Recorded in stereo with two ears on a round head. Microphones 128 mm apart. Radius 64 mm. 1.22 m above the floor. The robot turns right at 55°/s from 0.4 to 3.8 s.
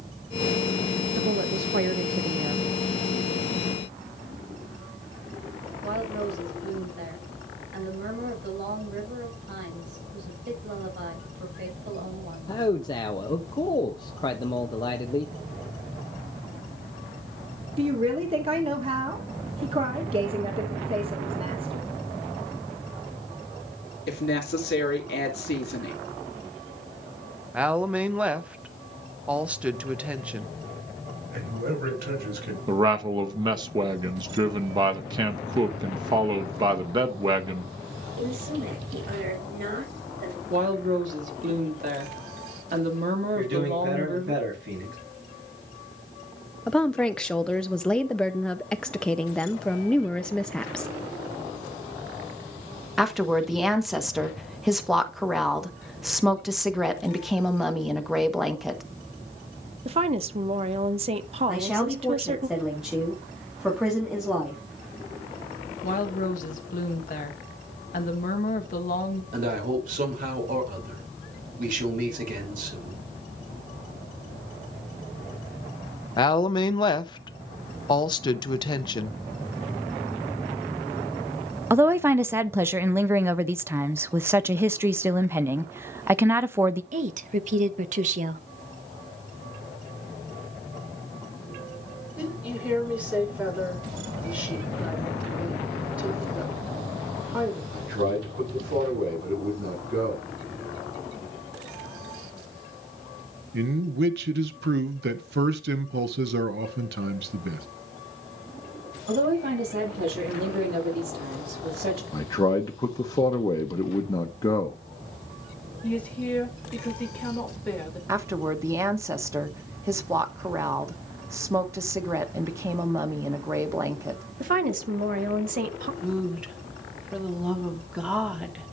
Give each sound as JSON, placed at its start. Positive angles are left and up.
{"t": 1.1, "sound": "a woman speaking", "azimuth_deg": -110, "distance_m": 0.5}
{"t": 5.8, "sound": "a woman speaking", "side_deg": -85, "distance_m": 6.0}
{"t": 12.5, "sound": "a man speaking", "side_deg": 30, "distance_m": 0.7}
{"t": 17.8, "sound": "a woman speaking", "side_deg": -40, "distance_m": 1.3}
{"t": 24.1, "sound": "a woman speaking", "side_deg": 80, "distance_m": 2.0}
{"t": 27.5, "sound": "a woman speaking", "side_deg": -10, "distance_m": 0.7}
{"t": 31.3, "sound": "a man speaking", "side_deg": -75, "distance_m": 7.0}
{"t": 32.7, "sound": "a man speaking", "side_deg": -30, "distance_m": 0.9}
{"t": 38.2, "sound": "a woman speaking", "side_deg": -80, "distance_m": 5.0}
{"t": 40.5, "sound": "a woman speaking", "side_deg": -60, "distance_m": 2.5}
{"t": 43.4, "sound": "a man speaking", "side_deg": -85, "distance_m": 7.5}
{"t": 46.7, "sound": "a woman speaking", "side_deg": 5, "distance_m": 0.5}
{"t": 53.0, "sound": "a woman speaking", "side_deg": 0, "distance_m": 1.3}
{"t": 59.9, "sound": "a woman speaking", "side_deg": -40, "distance_m": 0.8}
{"t": 61.5, "sound": "a woman speaking", "side_deg": -5, "distance_m": 1.9}
{"t": 65.8, "sound": "a woman speaking", "side_deg": 60, "distance_m": 1.4}
{"t": 69.3, "sound": "a man speaking", "side_deg": -60, "distance_m": 3.5}
{"t": 76.2, "sound": "a woman speaking", "side_deg": 30, "distance_m": 0.6}
{"t": 81.7, "sound": "a woman speaking", "side_deg": -15, "distance_m": 0.5}
{"t": 86.9, "sound": "a woman speaking", "side_deg": -55, "distance_m": 0.9}
{"t": 92.2, "sound": "a woman speaking", "side_deg": -10, "distance_m": 4.5}
{"t": 97.7, "sound": "a man speaking", "side_deg": -75, "distance_m": 7.5}
{"t": 103.5, "sound": "a man speaking", "side_deg": -80, "distance_m": 0.7}
{"t": 109.1, "sound": "a woman speaking", "side_deg": -85, "distance_m": 7.5}
{"t": 112.1, "sound": "a man speaking", "side_deg": 25, "distance_m": 0.8}
{"t": 115.8, "sound": "a woman speaking", "side_deg": 10, "distance_m": 3.0}
{"t": 118.1, "sound": "a woman speaking", "side_deg": -20, "distance_m": 1.0}
{"t": 124.4, "sound": "a woman speaking", "side_deg": -60, "distance_m": 1.2}
{"t": 126.0, "sound": "a woman speaking", "side_deg": -5, "distance_m": 2.0}